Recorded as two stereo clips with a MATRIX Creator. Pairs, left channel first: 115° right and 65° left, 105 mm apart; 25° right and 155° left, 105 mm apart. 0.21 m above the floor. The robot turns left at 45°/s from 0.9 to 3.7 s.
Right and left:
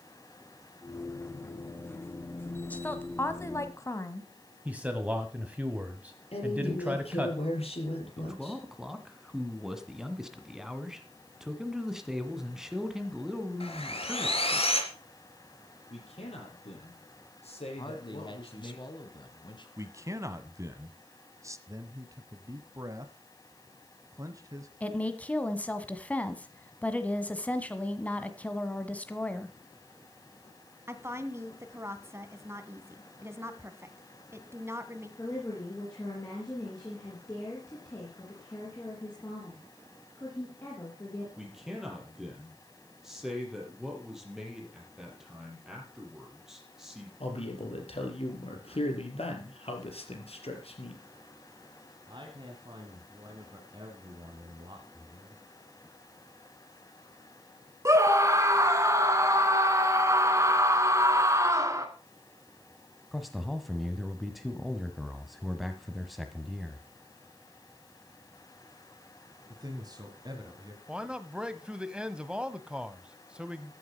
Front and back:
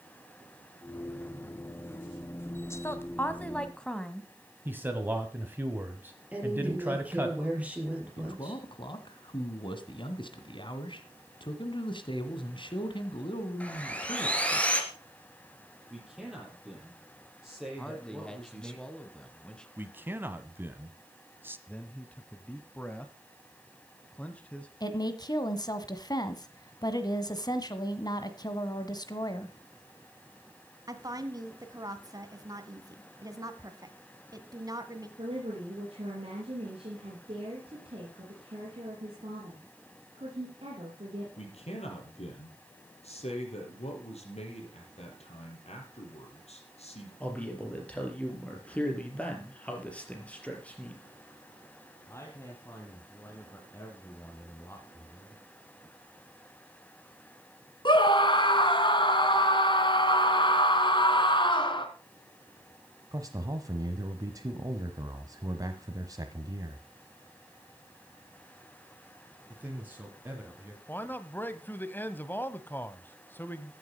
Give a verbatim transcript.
It felt oddly like crying. He said a lot in a few words, and, and didn't try to cut. Twelve o'clock, who was the youngest of the hours, took him to the stables and showed him the little room in the church. We cannot then say that they had swallowed them. We cannot then. Then he took a deep breath, clenched his... It may kill in self-defense, but it is essentially not a killer or destroyer. I find me the Karatza is not easy. It is not perfect. It do not remake the liberty which her imagination had dared to take for the character of his father. Could he ever forgive him? We cannot then say that what was made at that time afterwards, see... I'll be able to tell you more clearly then how this thing strikes me. I can't find a blame for everyone in Lockwood. Across the hall from you, there will be two older girls who are back for their second year. The thing is so evident. Why not break through the ends of all the cars so we can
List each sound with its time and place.
2.7 s a woman speaking: 50° right, 1.5 m; by 4.3 s 95° right, 1.5 m
4.7 s a man speaking: 120° left, 1.4 m
6.3 s a woman speaking: 125° right, 5.5 m
8.2 s a man speaking: 15° right, 1.9 m
13.6 s sawing: 100° right, 2.5 m
15.9 s a man speaking: 120° right, 6.5 m
17.8 s a man speaking: 100° right, 2 m
19.8 s a man speaking: 100° left, 1.2 m
21.7 s a man speaking: 45° left, 1.1 m
24.8 s a woman speaking: 45° right, 1.6 m
30.9 s a woman speaking: 120° left, 1.5 m
35.2 s a woman speaking: 170° right, 5 m
41.4 s a man speaking: 20° right, 5 m
47.2 s a man speaking: 100° right, 4 m
52.1 s a man speaking: 40° left, 2.5 m
57.9 s a scream: 10° left, 2 m
63.1 s a man speaking: 155° left, 1.3 m
69.5 s a man speaking: 95° left, 2 m
70.9 s a man speaking: 5° left, 1.0 m